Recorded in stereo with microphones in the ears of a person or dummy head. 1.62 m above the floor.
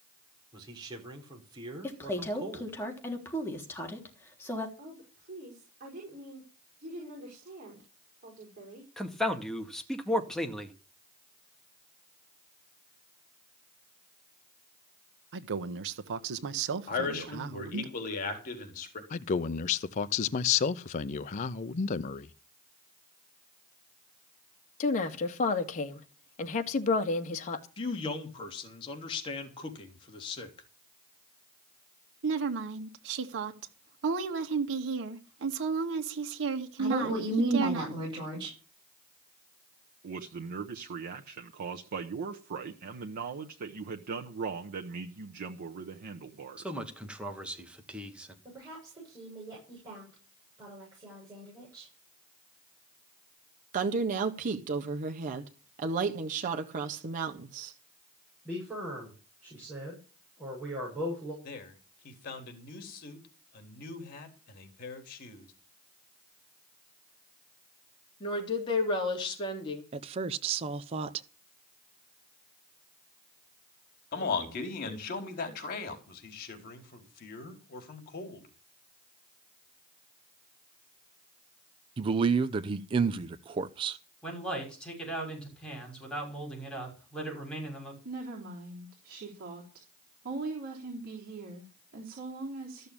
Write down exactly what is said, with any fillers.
Was he shivering from fear? If Plato, Plutarch, and Apuleius taught it, so have... Oh, but please, I didn't mean you didn't understand, faltered Billy. Confound you, speak more plainly. I'd go and nurse the foxes myself. Irishmen were equally active in spring. I'd go and nurse the foxes myself if I knew how, wouldn't I, Murray? Soon after, Father came, and Hepsy brought in his hot... Few young persons understand cooking for the sick. Never mind, she thought. Only let him be here, and so long as he's here, he cannot. I don't know what you mean by that, Lord George. Was the nervous reaction caused by your fright and the knowledge that you had done wrong that made you jump over the handlebars? So much controversy fatigues and... But perhaps the key may yet be found, thought Alexei Alexandrovich. Thunder now peaked over her head, and lightning shot across the mountains. Be firm, she said, or we are both... Lo there, he found a new suit, a new hat, and a pair of shoes. Nor did they relish spending. At first, Saul thought. Come along, Kitty, and show me that trail. Was he shivering from fear or from cold? He believed that he envied a corpse. When light, take it out into pans without molding it up. Let it remain in them of... Never mind, she thought. Only let him be here, and so long as he...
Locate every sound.
0.5 s a man speaking: 30° right (ahead or behind), 4 m
1.8 s a woman speaking: 10° left (ahead or behind), 3.5 m
4.8 s a woman speaking: 45° right (ahead or behind), 6 m
9.0 s a man speaking: centre (ahead or behind), 1.8 m
15.3 s a man speaking: 70° right (ahead or behind), 1.2 m
16.9 s a man speaking: 45° left (ahead or behind), 4 m
19.1 s a man speaking: 35° left (ahead or behind), 0.9 m
24.8 s a woman speaking: 45° left (ahead or behind), 1.8 m
27.8 s a man speaking: 25° left (ahead or behind), 3 m
32.2 s a woman speaking: 75° right (ahead or behind), 1.9 m
36.8 s a woman speaking: 30° right (ahead or behind), 9.5 m
40.0 s a man speaking: 45° right (ahead or behind), 0.8 m
46.6 s a man speaking: 10° right (ahead or behind), 2.5 m
48.5 s a woman speaking: 25° right (ahead or behind), 8 m
53.7 s a woman speaking: 50° right (ahead or behind), 1.4 m
58.5 s a man speaking: 15° right (ahead or behind), 6.5 m
61.4 s a man speaking: 50° left (ahead or behind), 3.5 m
68.2 s a woman speaking: 25° left (ahead or behind), 4 m
69.9 s a woman speaking: 35° right (ahead or behind), 0.9 m
74.1 s a man speaking: 50° left (ahead or behind), 4.5 m
76.1 s a man speaking: 50° left (ahead or behind), 4 m
82.0 s a man speaking: 35° right (ahead or behind), 0.6 m
84.2 s a man speaking: 5° left (ahead or behind), 6.5 m
88.0 s a woman speaking: 55° right (ahead or behind), 3.5 m